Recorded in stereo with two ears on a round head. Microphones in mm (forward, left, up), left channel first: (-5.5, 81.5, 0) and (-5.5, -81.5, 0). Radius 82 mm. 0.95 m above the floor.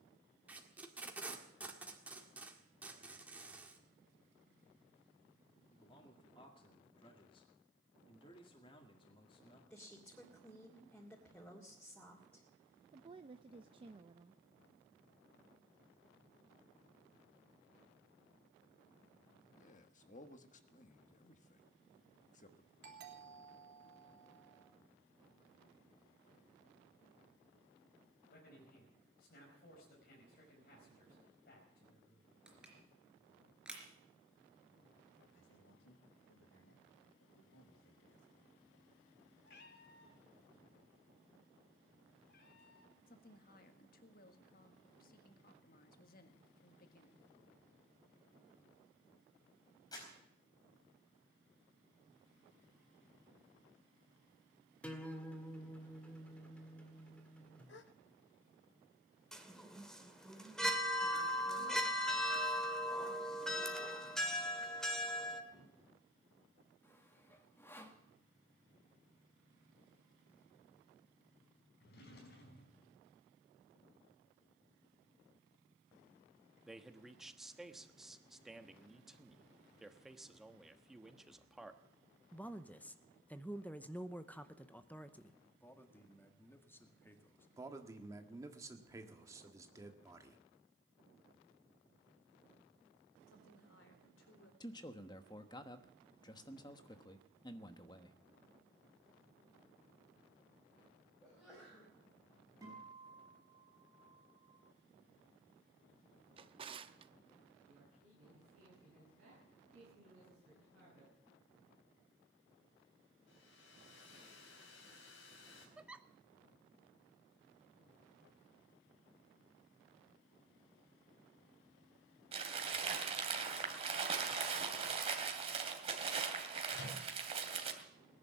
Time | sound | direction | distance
0.5 | tape being pulled | 10° right (ahead or behind) | 1.7 m
5.7 | a man speaking | 30° left (ahead or behind) | 2 m
9.7 | a woman speaking | 5° left (ahead or behind) | 3 m
12.9 | a woman speaking | 25° right (ahead or behind) | 0.5 m
19.6 | a man speaking | 40° left (ahead or behind) | 1.4 m
22.8 | a doorbell | 60° right (ahead or behind) | 4 m
28.3 | a man speaking | 50° left (ahead or behind) | 5 m
32.5 | crushing | 5° right (ahead or behind) | 3.5 m
35.3 | a man speaking | 80° left | 5 m
39.5 | a cat meowing | 60° left (ahead or behind) | 1.8 m
43.1 | a woman speaking | 50° left (ahead or behind) | 1.6 m
49.9 | crumpling | 20° left (ahead or behind) | 4.5 m
54.8 | a guitar | 5° left (ahead or behind) | 1.7 m
57.7 | a gasp | 60° left (ahead or behind) | 0.9 m
59.3 | a chime | 5° left (ahead or behind) | 1.7 m
65.5 | a cupboard door | 25° right (ahead or behind) | 6 m
66.8 | sawing | 10° left (ahead or behind) | 1.4 m
71.8 | a drawer | 55° left (ahead or behind) | 5 m
76.7 | a man speaking | centre (ahead or behind) | 1.2 m
82.3 | a woman speaking | 10° left (ahead or behind) | 0.7 m
85.6 | a man speaking | 10° left (ahead or behind) | 1.9 m
87.6 | a man speaking | 15° right (ahead or behind) | 1.5 m
93.3 | a woman speaking | 70° left (ahead or behind) | 4 m
94.6 | a man speaking | 20° left (ahead or behind) | 1.1 m
101.2 | a sneeze | 5° right (ahead or behind) | 5.5 m
102.6 | a guitar | 20° right (ahead or behind) | 5.5 m
106.4 | a drawer | 30° right (ahead or behind) | 0.7 m
107.7 | a man speaking | 35° right (ahead or behind) | 9.5 m
113.3 | a hair dryer | 65° left (ahead or behind) | 4.5 m
115.8 | a giggle | 5° right (ahead or behind) | 0.6 m
122.3 | crumpling | 30° right (ahead or behind) | 2 m
126.7 | a microwave | 55° left (ahead or behind) | 5.5 m